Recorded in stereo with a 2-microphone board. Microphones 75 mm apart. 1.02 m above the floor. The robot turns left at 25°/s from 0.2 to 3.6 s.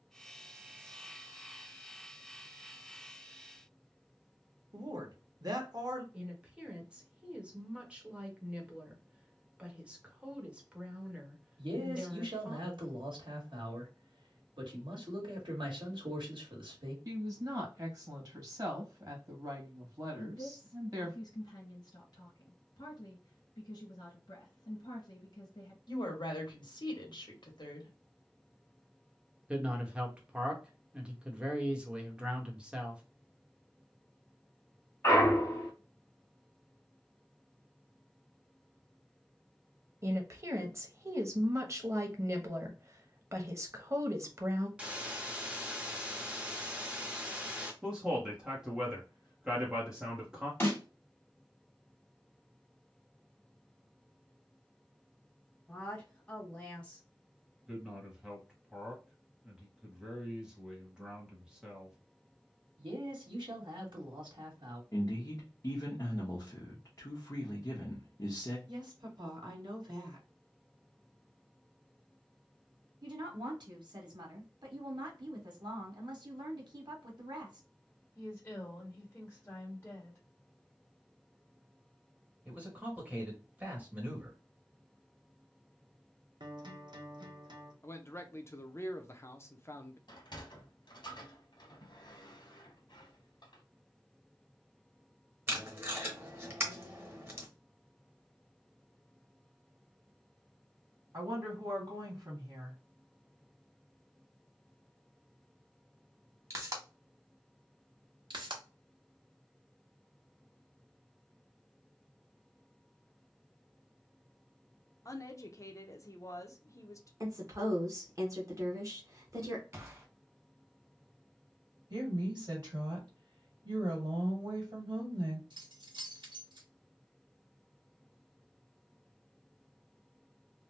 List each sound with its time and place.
4.7 s a man speaking: 55° right (ahead or behind), 1.0 m
6.1 s a woman speaking: 15° right (ahead or behind), 1.1 m
11.6 s a man speaking: 85° right, 1.4 m
17.1 s a woman speaking: 50° right (ahead or behind), 1.5 m
20.2 s a woman speaking: 60° left (ahead or behind), 1.6 m
25.9 s a woman speaking: 70° left (ahead or behind), 1.2 m
29.5 s a man speaking: 15° right (ahead or behind), 1.0 m
35.0 s a clunk: 35° left (ahead or behind), 1.5 m
40.0 s a woman speaking: 35° right (ahead or behind), 0.9 m
44.8 s a hiss: 15° right (ahead or behind), 0.7 m
47.8 s a man speaking: 10° right (ahead or behind), 0.9 m
50.6 s a snare drum: 25° left (ahead or behind), 1.7 m
55.7 s a woman speaking: 15° left (ahead or behind), 1.7 m
57.7 s a man speaking: 10° right (ahead or behind), 1.4 m
62.8 s a man speaking: 75° right (ahead or behind), 1.4 m
64.9 s a man speaking: 40° left (ahead or behind), 0.9 m
68.7 s a woman speaking: 70° right (ahead or behind), 1.6 m
73.0 s a woman speaking: 65° right (ahead or behind), 1.5 m
78.2 s a woman speaking: 25° left (ahead or behind), 1.5 m
82.5 s a man speaking: 15° right (ahead or behind), 1.3 m
86.4 s a guitar: 65° right (ahead or behind), 0.7 m
87.8 s a man speaking: 35° left (ahead or behind), 0.6 m
90.1 s a sliding door: 65° left (ahead or behind), 1.0 m
95.5 s tape being pulled: 30° right (ahead or behind), 1.0 m
101.1 s a woman speaking: 60° right (ahead or behind), 1.6 m
106.5 s a pop: 45° right (ahead or behind), 1.3 m
108.3 s a pop: 80° right, 1.1 m
115.0 s a woman speaking: 45° left (ahead or behind), 0.6 m
117.2 s a woman speaking: 40° right (ahead or behind), 0.9 m
119.7 s a gunshot: 35° right (ahead or behind), 1.1 m
121.9 s a woman speaking: 70° right (ahead or behind), 1.6 m
125.5 s keys jangling: 80° right, 1.3 m